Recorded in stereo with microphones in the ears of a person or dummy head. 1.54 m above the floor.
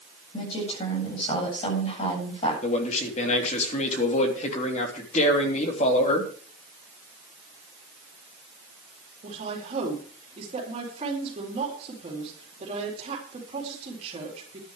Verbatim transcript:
Medjay turned and saw that someone had, in fact... No wonder she'd been anxious for me to avoid Pickering after daring me to follow her. What I hope is that my friends will not suppose that I attack the Protestant Church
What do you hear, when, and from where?
0.3 s a woman speaking: 35° left (ahead or behind), 8.5 m
2.6 s a man speaking: 45° left (ahead or behind), 3 m
9.2 s a woman speaking: 35° right (ahead or behind), 4 m